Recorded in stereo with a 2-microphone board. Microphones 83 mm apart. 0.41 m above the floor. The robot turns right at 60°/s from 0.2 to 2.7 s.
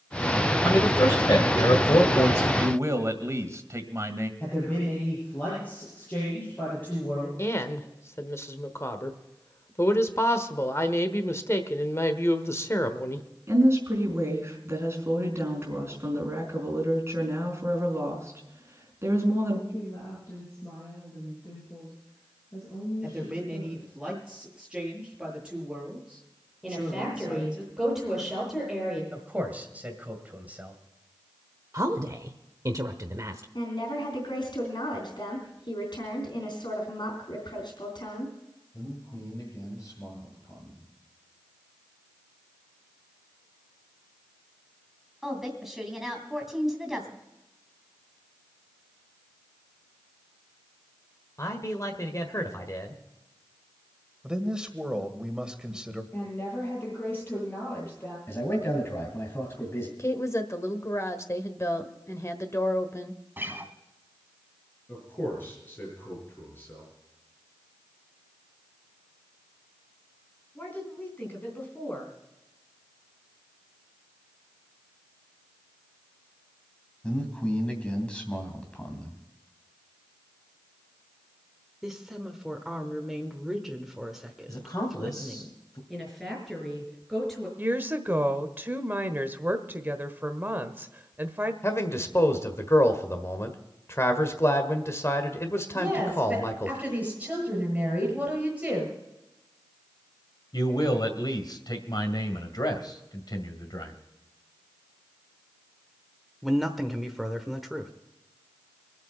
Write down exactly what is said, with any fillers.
Under the first step, there are four points you will at least take my name. Have there been any flights exchanged by the two worlds? Anne, said Missus Micawber, though it is possible I may be mistaken in my view of the ceremony. In this pretty waif that has floated down to us from the wreck of a literature now forever lost, there is more than we laughed and smiled and dished. Have there been any flights exchanged by the two worlds? In a factory, go to a shelter area. Of course, said Cope to himself. Holiday, interrupted the master. And never had the grace to acknowledge them, he returned in a sort of mock reproachful tone. Then the Queen again smiled upon him. Old Vic was shooting it out fourteen to the dozen. I'd be likely to get hurt if I did. But in this world, we must consider... And never had the grace to acknowledge that. As I went down the drive, my thoughts were busy. Kate was at the little garage they had built and had the door open. Of course, said Cope to himself. Why didn't we think of it before? Then the Queen again smiled upon them. This semaphore arm remained rigid for a second. As a confidence. In a factory, go to a... Years ago, two miners worked together for months and fight... Having disposed of the girl for the moment, Travers Gladwin decided it was time yes, to call but Michael... after these children are married, what'll you do? You will at least take my name and address, continued the driver. When nothing can be further from the truth.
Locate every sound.
0.6 s a man speaking: 20° left, 1.9 m; by 2.5 s 130° left, 1.9 m
2.6 s a man speaking: 30° right (ahead or behind), 1.8 m; by 4.3 s 35° right (ahead or behind), 1.8 m
4.4 s a man speaking: 20° left (ahead or behind), 8.5 m
7.4 s a woman speaking: 35° left (ahead or behind), 1.2 m
13.5 s a woman speaking: 35° right (ahead or behind), 5 m
19.7 s a woman speaking: 35° left (ahead or behind), 7 m
23.0 s a man speaking: 10° right (ahead or behind), 7 m
26.6 s a woman speaking: 5° right (ahead or behind), 10 m
29.1 s a man speaking: 20° right (ahead or behind), 2.5 m
31.7 s a woman speaking: 40° right (ahead or behind), 1.0 m
33.5 s a woman speaking: 70° left (ahead or behind), 4 m
38.7 s a man speaking: 35° left (ahead or behind), 9 m
45.2 s a woman speaking: 5° right (ahead or behind), 3 m
51.4 s a man speaking: 40° left (ahead or behind), 1.7 m
54.2 s a man speaking: 10° right (ahead or behind), 1.7 m
56.1 s a woman speaking: 25° left (ahead or behind), 9.5 m
58.3 s a man speaking: 30° left (ahead or behind), 2.5 m
60.0 s a woman speaking: 40° left (ahead or behind), 1.2 m
63.4 s a guitar: 25° right (ahead or behind), 1.1 m
64.9 s a man speaking: 25° left (ahead or behind), 6.5 m
70.5 s a woman speaking: 20° left (ahead or behind), 4 m
77.0 s a man speaking: 10° left (ahead or behind), 3 m
81.8 s a woman speaking: centre (ahead or behind), 1.4 m
84.5 s a woman speaking: 45° left (ahead or behind), 2.5 m
85.9 s a woman speaking: centre (ahead or behind), 5 m
87.6 s a woman speaking: 25° right (ahead or behind), 1.2 m
91.6 s a man speaking: 35° left (ahead or behind), 1.7 m
95.7 s a woman speaking: 15° right (ahead or behind), 7.5 m
100.5 s a man speaking: 60° left (ahead or behind), 2 m
106.4 s a man speaking: centre (ahead or behind), 1.0 m